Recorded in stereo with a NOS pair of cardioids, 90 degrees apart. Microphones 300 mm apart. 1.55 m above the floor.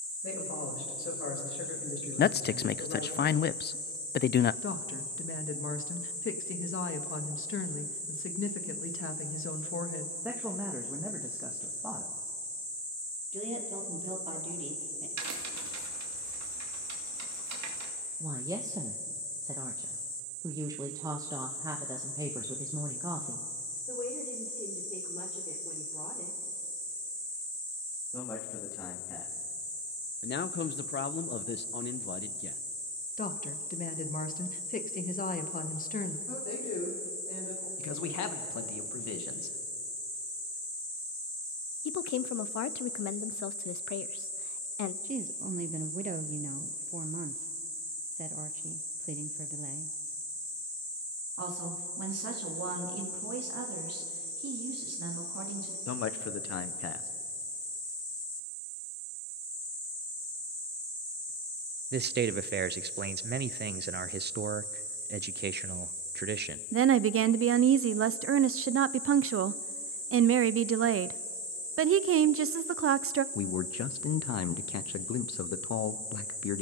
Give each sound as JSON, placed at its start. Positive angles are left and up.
{"t": 0.2, "sound": "a man speaking", "azimuth_deg": 45, "distance_m": 8.5}
{"t": 2.2, "sound": "a man speaking", "azimuth_deg": 35, "distance_m": 0.5}
{"t": 4.6, "sound": "a woman speaking", "azimuth_deg": 45, "distance_m": 2.0}
{"t": 10.2, "sound": "a man speaking", "azimuth_deg": -5, "distance_m": 1.8}
{"t": 13.3, "sound": "a woman speaking", "azimuth_deg": -20, "distance_m": 4.5}
{"t": 15.2, "sound": "a crack", "azimuth_deg": -65, "distance_m": 3.0}
{"t": 18.2, "sound": "a woman speaking", "azimuth_deg": -10, "distance_m": 1.3}
{"t": 23.9, "sound": "a woman speaking", "azimuth_deg": 20, "distance_m": 4.0}
{"t": 28.1, "sound": "a man speaking", "azimuth_deg": 10, "distance_m": 3.0}
{"t": 30.2, "sound": "a man speaking", "azimuth_deg": 40, "distance_m": 0.9}
{"t": 33.2, "sound": "a woman speaking", "azimuth_deg": 30, "distance_m": 1.6}
{"t": 36.3, "sound": "a man speaking", "azimuth_deg": 55, "distance_m": 5.5}
{"t": 37.8, "sound": "a man speaking", "azimuth_deg": 65, "distance_m": 2.0}
{"t": 41.9, "sound": "a woman speaking", "azimuth_deg": 65, "distance_m": 0.8}
{"t": 45.0, "sound": "a woman speaking", "azimuth_deg": -25, "distance_m": 0.7}
{"t": 51.4, "sound": "a woman speaking", "azimuth_deg": -55, "distance_m": 3.0}
{"t": 55.9, "sound": "a man speaking", "azimuth_deg": 55, "distance_m": 1.2}
{"t": 61.9, "sound": "a man speaking", "azimuth_deg": -35, "distance_m": 0.5}
{"t": 66.7, "sound": "a woman speaking", "azimuth_deg": -45, "distance_m": 0.6}
{"t": 73.3, "sound": "a man speaking", "azimuth_deg": 60, "distance_m": 0.9}